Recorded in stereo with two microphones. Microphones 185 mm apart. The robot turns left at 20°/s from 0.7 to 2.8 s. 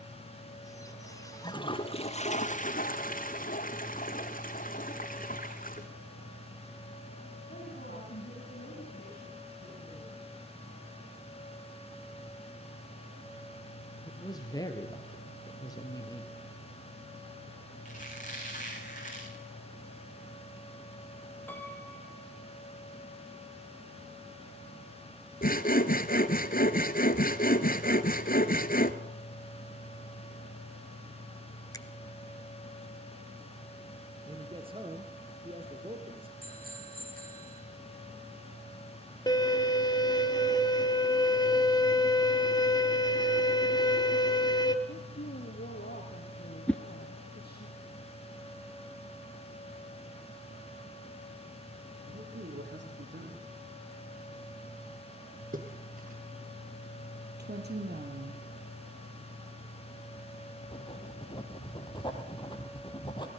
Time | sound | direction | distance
1.4 | a toilet flushing | 25° left (ahead or behind) | 2.5 m
7.5 | a woman speaking | 65° left (ahead or behind) | 9.5 m
14.1 | a man speaking | 20° left (ahead or behind) | 3 m
17.9 | a squeak | 45° left (ahead or behind) | 8.5 m
21.5 | a piano | 10° left (ahead or behind) | 3 m
25.4 | sawing | 55° left (ahead or behind) | 1.2 m
31.7 | a finger snap | 20° left (ahead or behind) | 1.1 m
34.3 | a man speaking | 30° right (ahead or behind) | 2.5 m
36.4 | a bicycle bell | 55° right (ahead or behind) | 5.5 m
39.3 | a violin | 20° left (ahead or behind) | 1.5 m
44.9 | a woman speaking | 65° left (ahead or behind) | 4 m
46.7 | a whoosh | 5° left (ahead or behind) | 0.9 m
52.1 | a man speaking | 80° right | 5.5 m
55.5 | a splash | 50° right (ahead or behind) | 3.5 m
57.4 | a woman speaking | 65° right (ahead or behind) | 3 m
60.6 | writing | 25° left (ahead or behind) | 3 m